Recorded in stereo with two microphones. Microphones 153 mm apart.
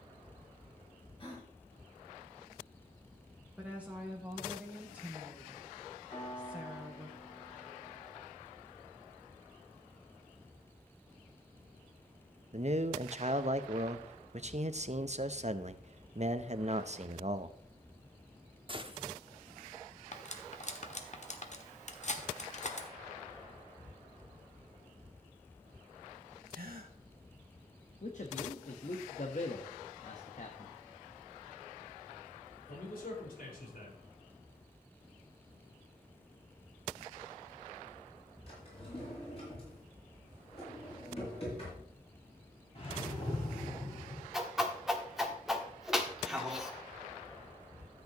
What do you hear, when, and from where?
1.2 s a gasp: 35° left (ahead or behind), 3 m
3.6 s a woman speaking: 10° right (ahead or behind), 1.4 m
6.1 s a piano: 55° left (ahead or behind), 7 m
12.5 s a man speaking: 50° right (ahead or behind), 0.6 m
18.7 s a gunshot: 35° right (ahead or behind), 0.8 m
20.1 s cutlery clinking: 50° left (ahead or behind), 1.1 m
26.5 s a gasp: 85° right, 2.5 m
28.0 s a man speaking: 55° left (ahead or behind), 1.0 m
32.7 s a man speaking: 70° left (ahead or behind), 4.5 m
38.5 s a drawer: 40° left (ahead or behind), 6 m
42.8 s a whoosh: 40° left (ahead or behind), 3.5 m
44.3 s a whoosh: 5° right (ahead or behind), 1.2 m